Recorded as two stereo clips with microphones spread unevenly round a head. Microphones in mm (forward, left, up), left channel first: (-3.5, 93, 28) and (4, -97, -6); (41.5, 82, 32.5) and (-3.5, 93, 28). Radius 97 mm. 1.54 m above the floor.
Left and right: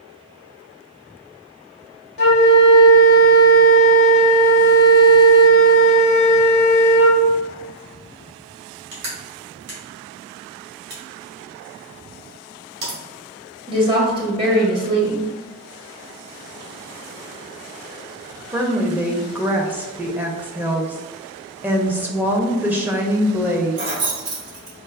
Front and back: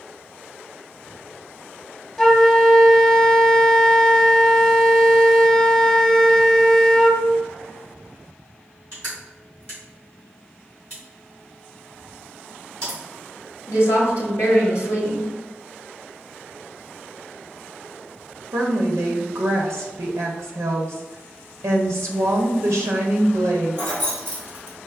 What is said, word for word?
It is often buried asleep. Firmly they grasped the axe hills and swung the shining blade.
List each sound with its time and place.
2.2 s a flute: 65° left, 0.7 m
8.9 s crushing: 125° right, 1.9 m
13.7 s a woman speaking: 20° right, 1.3 m
18.5 s a woman speaking: 175° right, 0.6 m
23.8 s keys jangling: 90° right, 2.0 m